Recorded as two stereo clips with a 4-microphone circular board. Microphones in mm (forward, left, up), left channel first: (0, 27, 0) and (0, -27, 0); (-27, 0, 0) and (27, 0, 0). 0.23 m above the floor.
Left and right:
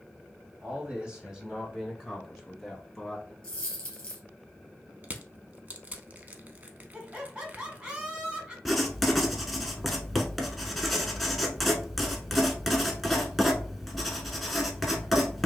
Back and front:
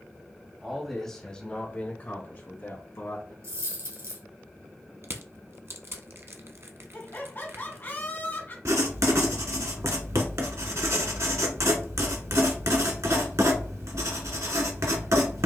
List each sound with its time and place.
0.6 s a man speaking: 65° right, 1.4 m; by 3.3 s straight behind, 2.5 m
3.4 s a dropped coin: 15° left, 1.8 m
5.0 s crushing: 30° right, 0.6 m
6.9 s laughter: 160° right, 1.7 m
8.7 s writing: straight ahead, 0.8 m